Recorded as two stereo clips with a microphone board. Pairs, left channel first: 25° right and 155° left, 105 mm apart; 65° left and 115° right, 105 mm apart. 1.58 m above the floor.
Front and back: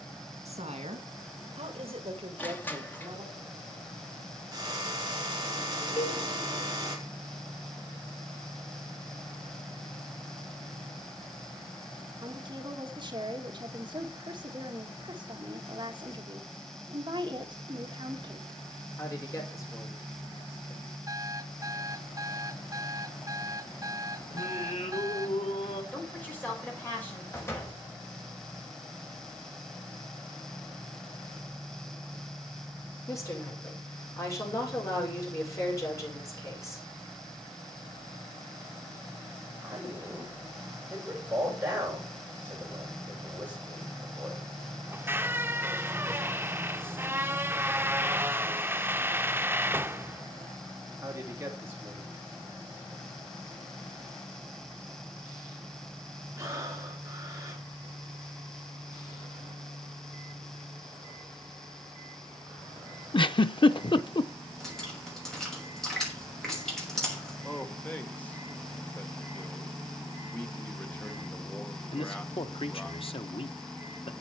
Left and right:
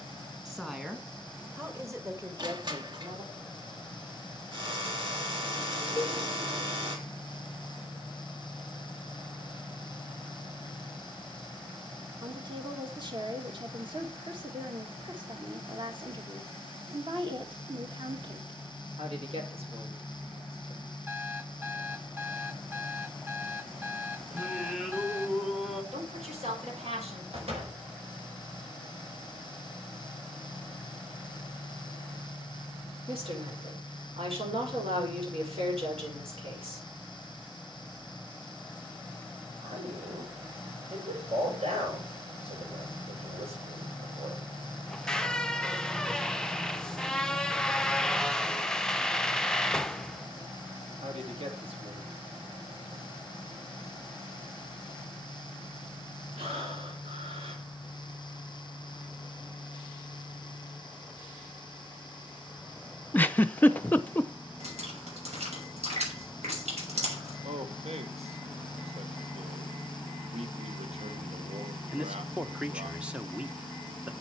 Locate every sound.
0.5 s a woman speaking: 160° left, 2 m; by 3.4 s 155° right, 2.5 m
2.4 s crushing: 90° right, 1.3 m
4.5 s a drill: 150° right, 3.5 m
6.0 s a cowbell: straight ahead, 3.5 m
12.2 s a woman speaking: 155° right, 2 m
19.0 s a man speaking: 85° right, 3 m
21.1 s an alarm clock: 170° right, 1.0 m
24.3 s singing: 25° right, 2.0 m
25.9 s a woman speaking: 95° right, 6 m
27.3 s a door slam: 90° right, 5 m
33.1 s a woman speaking: 85° right, 7 m
39.6 s a man speaking: 130° right, 7 m
44.9 s a squeak: 140° left, 0.5 m
51.0 s a man speaking: 135° right, 3 m
56.4 s breathing: 140° right, 3 m
63.1 s a giggle: 5° right, 0.6 m
64.6 s dripping: 110° right, 6.5 m
67.4 s a man speaking: 95° right, 1.6 m
71.9 s a man speaking: 35° right, 0.9 m